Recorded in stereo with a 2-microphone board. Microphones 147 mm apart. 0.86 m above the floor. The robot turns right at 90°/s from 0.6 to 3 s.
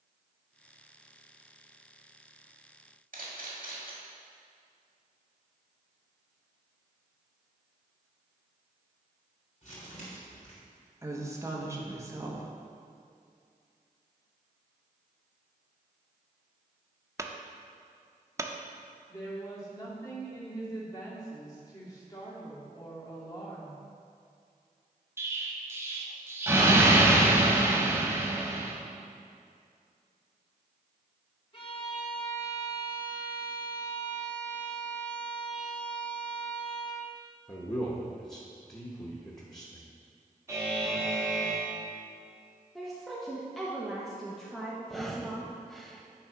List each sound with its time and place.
3.1 s a camera shutter: 75° right (ahead or behind), 1.9 m
9.6 s crumpling: 60° left (ahead or behind), 3 m
11.0 s a woman speaking: 20° right (ahead or behind), 1.2 m
17.2 s a clunk: 20° right (ahead or behind), 0.5 m
19.1 s a woman speaking: 25° left (ahead or behind), 2 m
25.2 s an explosion: 15° right (ahead or behind), 1.1 m
31.5 s a violin: 40° left (ahead or behind), 2.5 m
37.5 s a man speaking: 25° left (ahead or behind), 0.8 m
40.5 s a buzzer: 20° right (ahead or behind), 1.7 m
42.8 s a woman speaking: centre (ahead or behind), 0.9 m
44.9 s breathing: centre (ahead or behind), 0.7 m